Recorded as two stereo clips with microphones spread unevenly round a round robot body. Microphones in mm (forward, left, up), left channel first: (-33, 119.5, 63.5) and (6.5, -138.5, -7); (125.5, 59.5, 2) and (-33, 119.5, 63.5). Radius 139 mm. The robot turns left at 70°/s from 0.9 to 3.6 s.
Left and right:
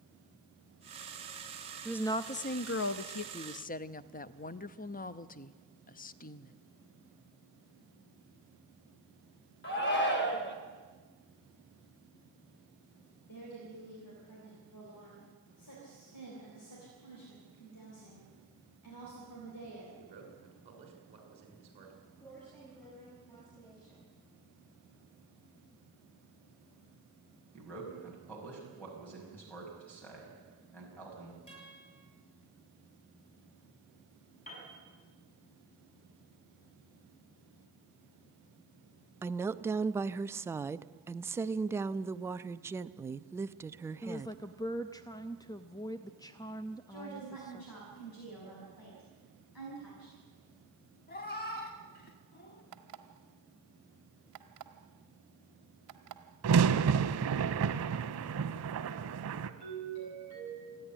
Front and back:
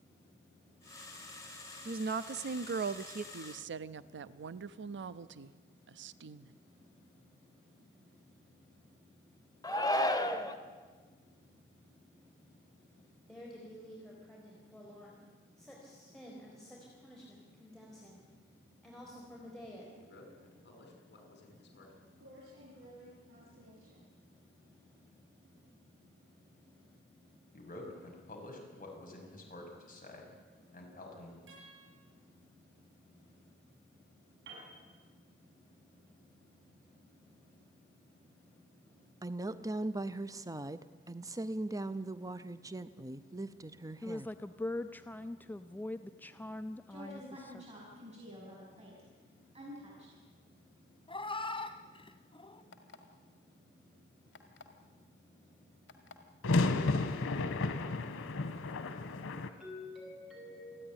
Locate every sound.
1.9 s a woman speaking: 155° right, 0.7 m; by 3.2 s 105° left, 0.7 m
3.3 s a woman speaking: straight behind, 0.6 m; by 6.6 s 165° left, 0.6 m
9.6 s a shout: 45° left, 2.5 m
13.3 s a woman speaking: 60° left, 4.5 m
20.0 s a man speaking: 15° right, 6 m
22.1 s a woman speaking: straight behind, 7.5 m
27.5 s a man speaking: 10° left, 6 m
31.5 s a guitar: 170° left, 9.5 m
34.5 s a piano: 160° left, 8 m
39.2 s a woman speaking: 110° right, 0.5 m
44.0 s a woman speaking: 10° left, 0.6 m
46.9 s a woman speaking: 105° left, 5.5 m
51.1 s a cat meowing: 45° left, 1.5 m
52.7 s an alarm clock: 55° right, 1.6 m
56.4 s a crack: 40° right, 1.0 m
59.6 s a doorbell: 70° left, 8 m